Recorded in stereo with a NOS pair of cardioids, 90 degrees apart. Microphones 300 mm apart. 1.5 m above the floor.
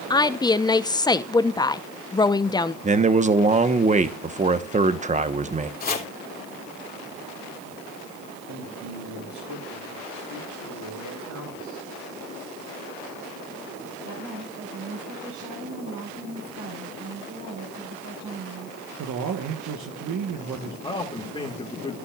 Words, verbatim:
I'd be a nice sight, wouldn't I? Rowing down. Then there was a long wait before a third try was made. All angels agree in what his father thinks of the good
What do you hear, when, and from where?
0.1 s a woman speaking: 15° left, 0.8 m
2.8 s a man speaking: 25° right, 1.1 m
5.8 s chopping: 30° left, 3 m
8.5 s a man speaking: 70° right, 6.5 m
14.1 s a woman speaking: 70° right, 6 m
19.0 s a man speaking: 65° right, 1.4 m
20.8 s a man speaking: 15° left, 2.5 m